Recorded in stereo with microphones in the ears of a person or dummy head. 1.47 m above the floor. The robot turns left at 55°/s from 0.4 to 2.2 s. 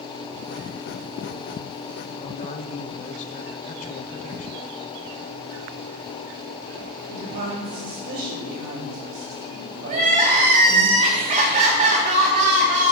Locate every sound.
2.2 s a man speaking: 40° left (ahead or behind), 1.0 m
7.1 s a woman speaking: 40° right (ahead or behind), 4 m
9.9 s crying: 30° right (ahead or behind), 2 m